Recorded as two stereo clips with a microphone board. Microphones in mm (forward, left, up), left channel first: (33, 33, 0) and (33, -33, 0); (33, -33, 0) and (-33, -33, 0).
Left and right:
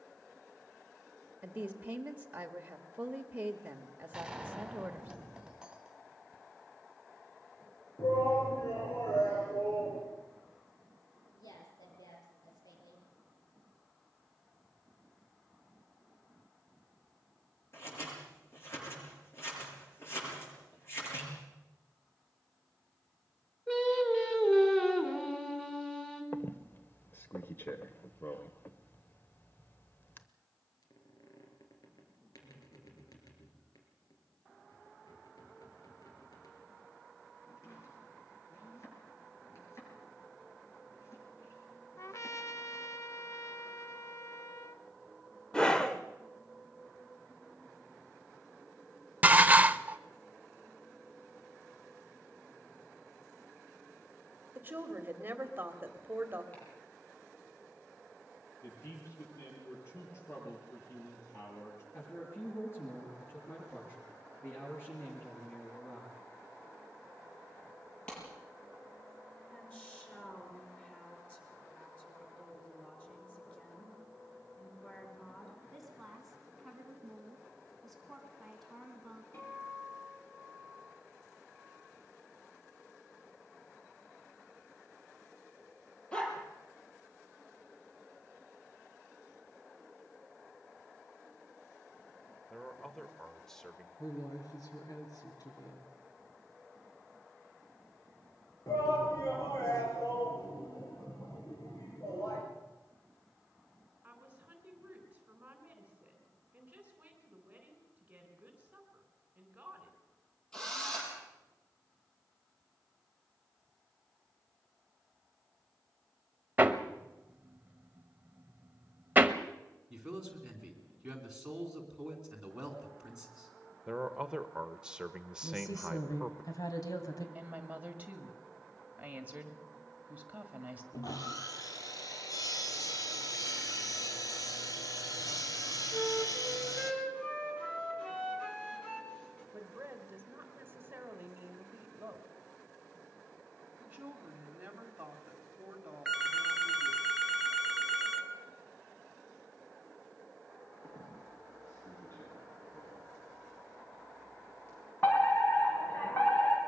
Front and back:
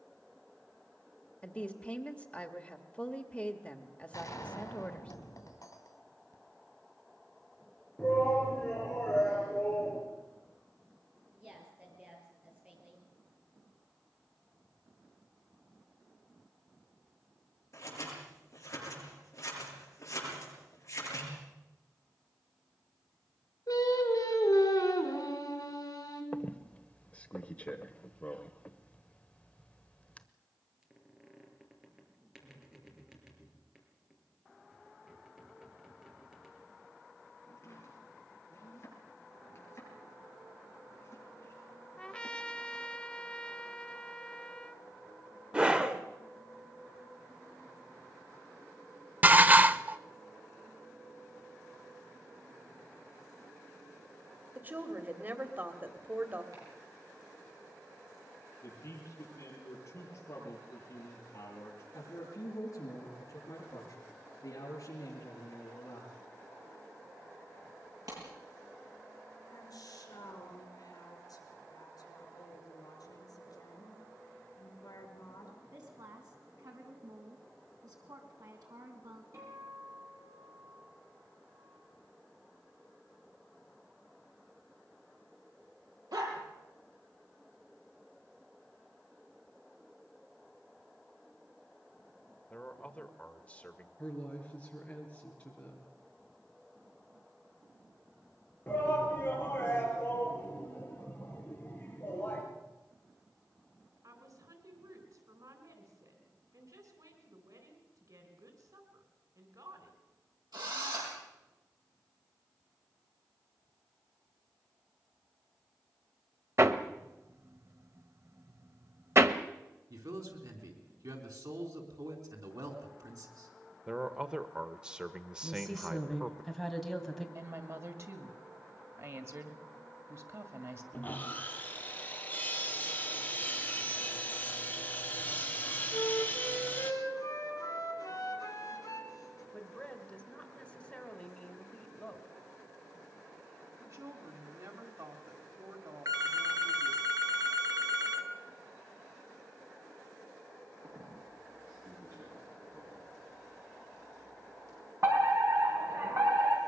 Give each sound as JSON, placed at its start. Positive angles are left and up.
{"t": 1.4, "sound": "a woman speaking", "azimuth_deg": -50, "distance_m": 1.2}
{"t": 4.1, "sound": "a gunshot", "azimuth_deg": -10, "distance_m": 2.5}
{"t": 8.0, "sound": "a shout", "azimuth_deg": 80, "distance_m": 5.0}
{"t": 11.3, "sound": "a woman speaking", "azimuth_deg": 110, "distance_m": 6.5}
{"t": 17.7, "sound": "scissors", "azimuth_deg": 40, "distance_m": 7.5}
{"t": 23.7, "sound": "singing", "azimuth_deg": 10, "distance_m": 3.5}
{"t": 26.3, "sound": "a squeak", "azimuth_deg": 55, "distance_m": 0.9}
{"t": 30.8, "sound": "a squeak", "azimuth_deg": 100, "distance_m": 4.0}
{"t": 37.5, "sound": "chopping", "azimuth_deg": 50, "distance_m": 8.0}
{"t": 42.0, "sound": "a trumpet", "azimuth_deg": 70, "distance_m": 0.7}
{"t": 45.5, "sound": "a scream", "azimuth_deg": 140, "distance_m": 1.0}
{"t": 49.2, "sound": "dishes clattering", "azimuth_deg": -135, "distance_m": 0.6}
{"t": 54.5, "sound": "a woman speaking", "azimuth_deg": -130, "distance_m": 1.6}
{"t": 56.5, "sound": "chopping", "azimuth_deg": 150, "distance_m": 9.0}
{"t": 58.6, "sound": "a man speaking", "azimuth_deg": 45, "distance_m": 7.0}
{"t": 61.9, "sound": "a man speaking", "azimuth_deg": 40, "distance_m": 6.5}
{"t": 68.1, "sound": "a clap", "azimuth_deg": 165, "distance_m": 9.0}
{"t": 69.5, "sound": "a woman speaking", "azimuth_deg": 20, "distance_m": 5.5}
{"t": 75.7, "sound": "a woman speaking", "azimuth_deg": 175, "distance_m": 3.0}
{"t": 79.3, "sound": "a guitar", "azimuth_deg": 145, "distance_m": 9.5}
{"t": 86.1, "sound": "a dog barking", "azimuth_deg": 165, "distance_m": 4.0}
{"t": 92.5, "sound": "a man speaking", "azimuth_deg": 15, "distance_m": 1.4}
{"t": 94.0, "sound": "a woman speaking", "azimuth_deg": 70, "distance_m": 5.5}
{"t": 98.7, "sound": "a shout", "azimuth_deg": 65, "distance_m": 7.5}
{"t": 104.0, "sound": "a woman speaking", "azimuth_deg": -160, "distance_m": 4.0}
{"t": 110.5, "sound": "a drill", "azimuth_deg": 170, "distance_m": 6.5}
{"t": 116.6, "sound": "hammering", "azimuth_deg": -145, "distance_m": 1.0}
{"t": 119.9, "sound": "a man speaking", "azimuth_deg": -170, "distance_m": 4.0}
{"t": 123.9, "sound": "a man speaking", "azimuth_deg": -135, "distance_m": 0.9}
{"t": 125.4, "sound": "a woman speaking", "azimuth_deg": 90, "distance_m": 2.5}
{"t": 127.3, "sound": "a woman speaking", "azimuth_deg": -150, "distance_m": 1.7}
{"t": 130.9, "sound": "sawing", "azimuth_deg": 65, "distance_m": 2.0}
{"t": 135.9, "sound": "a flute", "azimuth_deg": 15, "distance_m": 4.5}
{"t": 139.5, "sound": "a woman speaking", "azimuth_deg": -60, "distance_m": 1.7}
{"t": 143.8, "sound": "a woman speaking", "azimuth_deg": -155, "distance_m": 2.5}
{"t": 146.1, "sound": "a phone ringing", "azimuth_deg": -175, "distance_m": 1.5}
{"t": 150.8, "sound": "a squeak", "azimuth_deg": 140, "distance_m": 8.5}
{"t": 155.0, "sound": "a fire alarm", "azimuth_deg": 150, "distance_m": 5.0}